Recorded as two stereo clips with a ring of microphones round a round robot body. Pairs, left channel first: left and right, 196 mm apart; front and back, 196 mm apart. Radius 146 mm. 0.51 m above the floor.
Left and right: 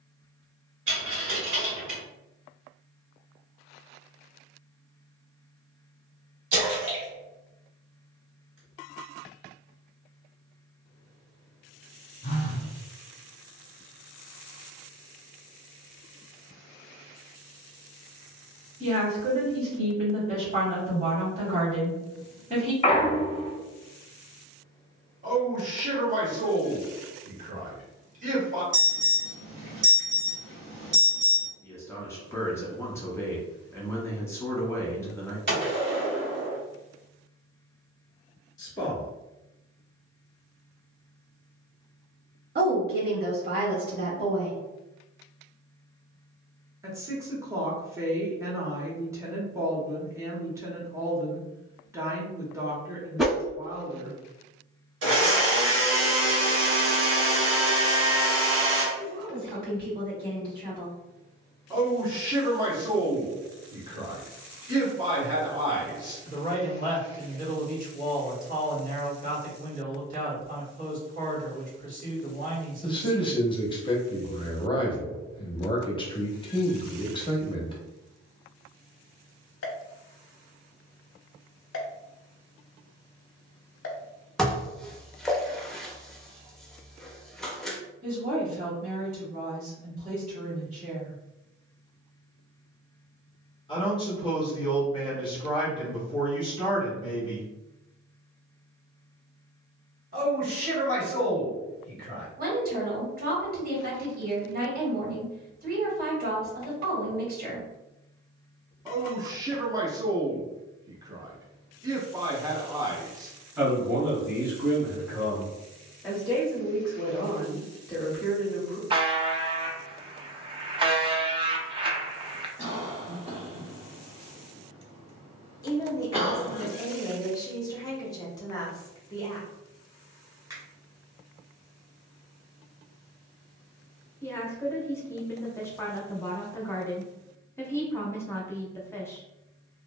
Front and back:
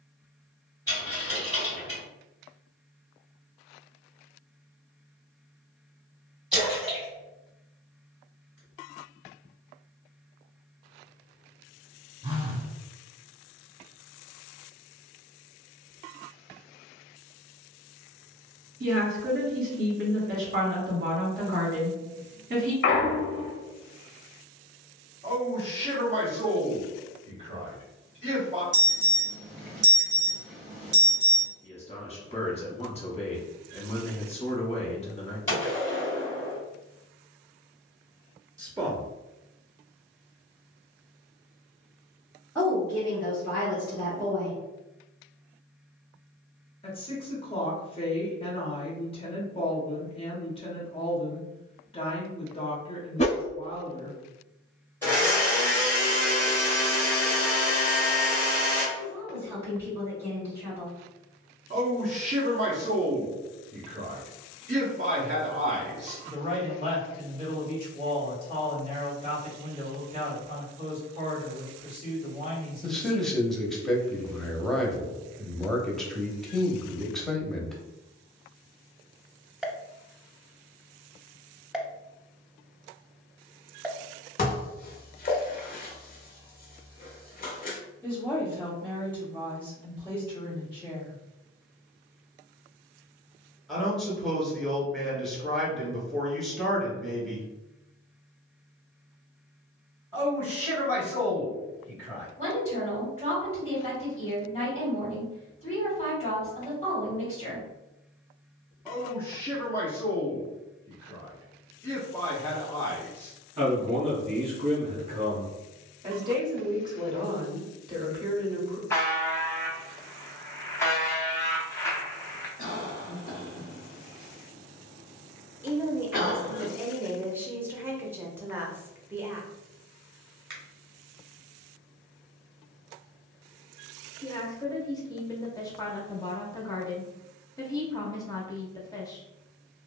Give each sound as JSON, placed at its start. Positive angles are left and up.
{"t": 0.9, "sound": "a dropped coin", "azimuth_deg": -80, "distance_m": 1.7}
{"t": 6.5, "sound": "a splash", "azimuth_deg": -90, "distance_m": 1.6}
{"t": 12.2, "sound": "a phone buzzing", "azimuth_deg": 130, "distance_m": 1.1}
{"t": 18.8, "sound": "a woman speaking", "azimuth_deg": -145, "distance_m": 1.0}
{"t": 22.8, "sound": "a clunk", "azimuth_deg": 25, "distance_m": 0.6}
{"t": 25.2, "sound": "a man speaking", "azimuth_deg": -55, "distance_m": 1.5}
{"t": 28.7, "sound": "an alarm", "azimuth_deg": -135, "distance_m": 1.3}
{"t": 31.6, "sound": "a man speaking", "azimuth_deg": 25, "distance_m": 1.2}
{"t": 35.5, "sound": "a gunshot", "azimuth_deg": -75, "distance_m": 1.9}
{"t": 38.6, "sound": "a man speaking", "azimuth_deg": 135, "distance_m": 0.7}
{"t": 42.5, "sound": "a woman speaking", "azimuth_deg": -80, "distance_m": 1.0}
{"t": 46.8, "sound": "a woman speaking", "azimuth_deg": -30, "distance_m": 1.1}
{"t": 53.2, "sound": "a whoosh", "azimuth_deg": 0, "distance_m": 1.0}
{"t": 55.0, "sound": "a blender", "azimuth_deg": -80, "distance_m": 1.1}
{"t": 59.0, "sound": "a woman speaking", "azimuth_deg": -105, "distance_m": 1.9}
{"t": 61.7, "sound": "a man speaking", "azimuth_deg": -150, "distance_m": 1.1}
{"t": 66.2, "sound": "a man speaking", "azimuth_deg": -65, "distance_m": 1.9}
{"t": 72.8, "sound": "a man speaking", "azimuth_deg": 85, "distance_m": 0.8}
{"t": 79.6, "sound": "a pop", "azimuth_deg": 95, "distance_m": 0.5}
{"t": 84.4, "sound": "dishes clattering", "azimuth_deg": 5, "distance_m": 0.7}
{"t": 88.0, "sound": "a woman speaking", "azimuth_deg": -80, "distance_m": 1.5}
{"t": 93.7, "sound": "a man speaking", "azimuth_deg": 85, "distance_m": 1.4}
{"t": 100.1, "sound": "a man speaking", "azimuth_deg": -105, "distance_m": 2.0}
{"t": 102.4, "sound": "a woman speaking", "azimuth_deg": -60, "distance_m": 1.5}
{"t": 108.8, "sound": "a man speaking", "azimuth_deg": -55, "distance_m": 0.6}
{"t": 113.6, "sound": "a man speaking", "azimuth_deg": -165, "distance_m": 1.1}
{"t": 116.0, "sound": "a woman speaking", "azimuth_deg": 175, "distance_m": 1.0}
{"t": 118.9, "sound": "a buzzer", "azimuth_deg": -65, "distance_m": 0.5}
{"t": 122.6, "sound": "a cough", "azimuth_deg": -40, "distance_m": 1.3}
{"t": 125.6, "sound": "a woman speaking", "azimuth_deg": 120, "distance_m": 0.7}
{"t": 130.5, "sound": "a finger snap", "azimuth_deg": -165, "distance_m": 0.7}
{"t": 134.2, "sound": "a woman speaking", "azimuth_deg": 35, "distance_m": 0.7}